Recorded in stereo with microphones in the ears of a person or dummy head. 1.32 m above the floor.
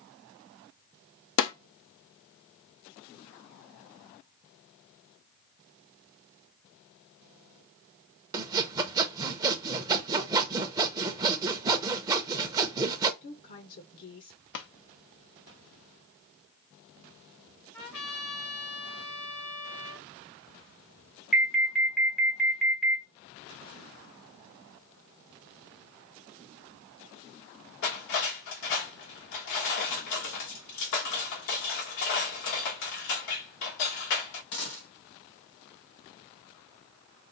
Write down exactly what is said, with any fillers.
Two kinds of geese.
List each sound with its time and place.
1.4 s a snare drum: 60° left (ahead or behind), 0.6 m
8.3 s sawing: 15° right (ahead or behind), 0.6 m
13.2 s a woman speaking: 50° left (ahead or behind), 0.7 m
14.5 s a pop: 60° left (ahead or behind), 0.6 m
17.7 s a trumpet: 40° left (ahead or behind), 1.8 m
21.3 s an alarm: 10° right (ahead or behind), 0.6 m
27.8 s cutlery clinking: 60° left (ahead or behind), 1.1 m
34.5 s a dropped coin: 55° left (ahead or behind), 2.5 m